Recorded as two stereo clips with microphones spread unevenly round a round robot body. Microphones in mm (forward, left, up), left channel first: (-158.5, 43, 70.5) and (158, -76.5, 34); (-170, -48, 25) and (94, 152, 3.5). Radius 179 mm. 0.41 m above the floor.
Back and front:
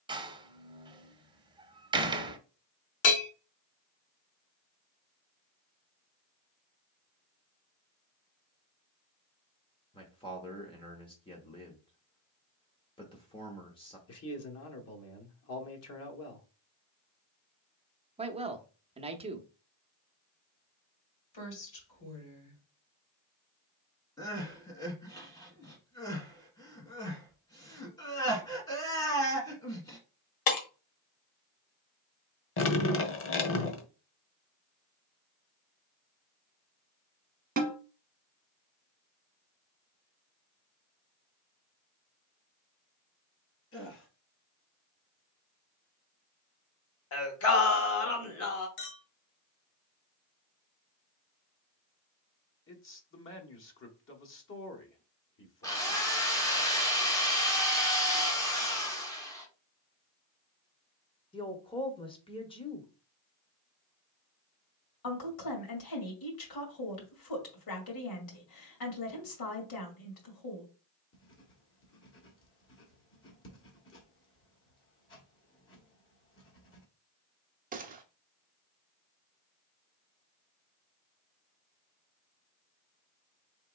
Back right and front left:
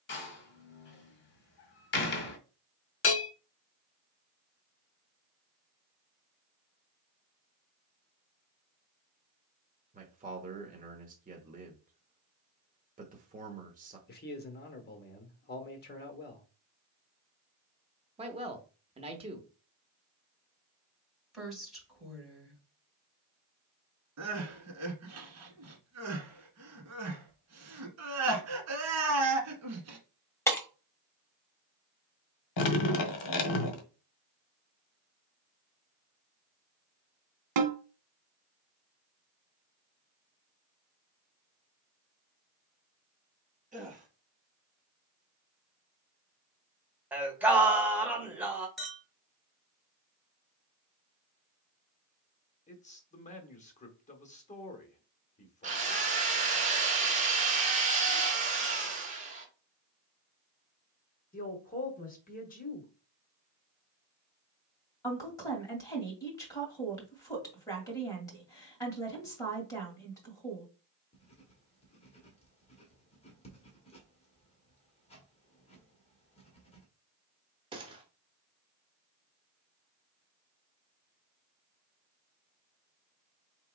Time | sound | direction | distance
0.1 | a door slam | 90° right | 0.7 m
3.0 | a bell | 175° left | 1.2 m
9.9 | a man speaking | 85° left | 0.9 m
14.1 | a man speaking | 170° left | 1.1 m
18.2 | a man speaking | 5° left | 0.8 m
21.3 | a woman speaking | 125° left | 2.5 m
24.2 | crying | 80° left | 1.5 m
30.5 | breaking glass | 135° left | 1.3 m
32.6 | dripping | 150° right | 0.9 m
37.6 | a snare drum | 45° left | 1.0 m
43.7 | a gasp | 105° left | 1.8 m
47.1 | singing | 120° left | 1.4 m
48.8 | a clink | 125° left | 1.3 m
52.7 | a man speaking | 165° left | 1.1 m
55.6 | a drill | 75° left | 1.6 m
61.3 | a woman speaking | 140° right | 1.0 m
65.0 | a woman speaking | 135° left | 2.5 m
71.1 | writing | 155° left | 1.5 m
77.7 | a gunshot | 15° right | 0.8 m